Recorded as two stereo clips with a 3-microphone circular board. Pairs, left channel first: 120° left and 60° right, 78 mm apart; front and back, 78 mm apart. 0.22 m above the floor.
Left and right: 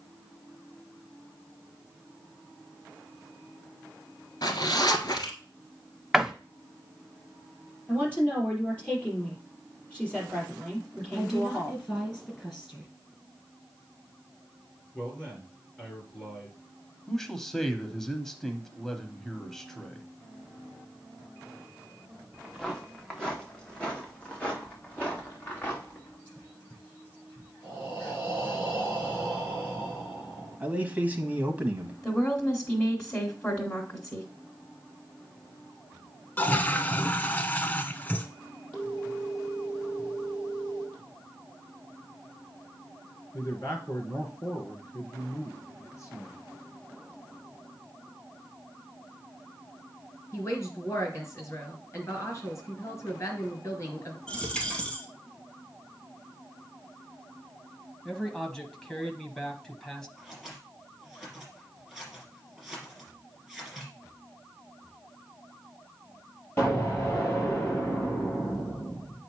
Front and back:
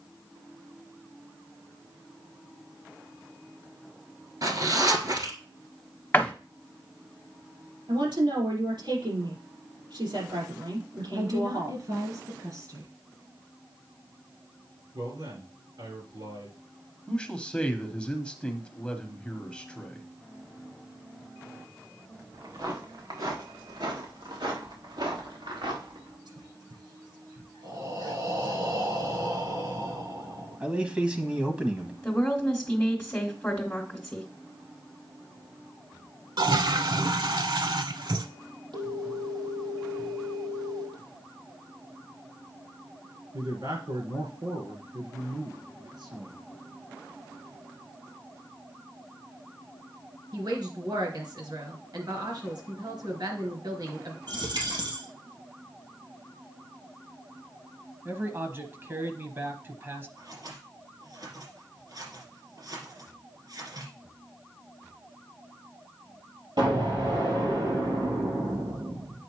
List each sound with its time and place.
4.4 s a zipper: 150° left, 1.3 m
6.1 s a door slam: 20° left, 0.9 m
7.9 s a woman speaking: 165° right, 4.5 m
11.1 s a woman speaking: 150° right, 4 m
14.9 s a man speaking: 165° right, 4 m
17.1 s a man speaking: 45° left, 1.0 m
22.3 s footsteps: 145° right, 2 m; by 26.1 s 175° right, 4.5 m
26.2 s whispering: 170° right, 5.5 m
27.6 s breathing: 145° right, 3.5 m
30.6 s a man speaking: 115° right, 1.2 m
32.0 s a woman speaking: 65° left, 1.6 m
36.4 s a toilet flushing: 175° right, 0.5 m
38.7 s a phone ringing: 170° right, 4.5 m
43.3 s a man speaking: 170° left, 3.5 m
50.3 s a woman speaking: 170° left, 3 m
54.3 s a dropped coin: 165° right, 2 m
58.0 s a man speaking: 165° right, 1.1 m
60.2 s scissors: 150° right, 4 m
66.6 s an explosion: straight behind, 4.5 m